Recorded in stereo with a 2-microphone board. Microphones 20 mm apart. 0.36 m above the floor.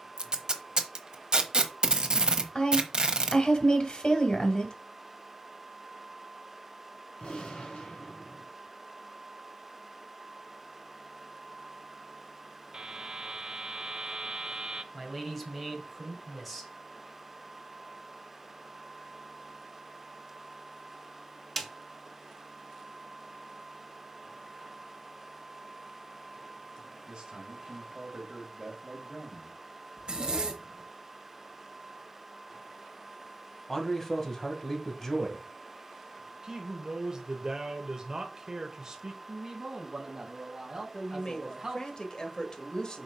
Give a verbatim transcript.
I... I have made a failure of it. My lady's maid couldn't miss. This time King called her bird back like drum. Andre felt his heart leap with joy. He who knows the Tao does not care to speak. We moaned one another a while, though he made a frantic effort to loosen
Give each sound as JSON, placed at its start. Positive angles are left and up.
{"t": 0.2, "sound": "tape being pulled", "side_deg": -45, "distance_m": 0.9}
{"t": 2.5, "sound": "a woman speaking", "side_deg": 45, "distance_m": 1.6}
{"t": 7.2, "sound": "a gunshot", "side_deg": 65, "distance_m": 3.0}
{"t": 12.7, "sound": "a buzzer", "side_deg": -45, "distance_m": 0.6}
{"t": 14.9, "sound": "a man speaking", "side_deg": -5, "distance_m": 2.0}
{"t": 21.6, "sound": "a snare drum", "side_deg": 5, "distance_m": 1.1}
{"t": 27.1, "sound": "a man speaking", "side_deg": -50, "distance_m": 1.7}
{"t": 30.0, "sound": "a zipper", "side_deg": -50, "distance_m": 1.3}
{"t": 33.7, "sound": "a man speaking", "side_deg": 15, "distance_m": 1.9}
{"t": 36.4, "sound": "a man speaking", "side_deg": -30, "distance_m": 1.0}
{"t": 39.3, "sound": "a man speaking", "side_deg": -35, "distance_m": 2.5}
{"t": 40.9, "sound": "a woman speaking", "side_deg": 35, "distance_m": 1.5}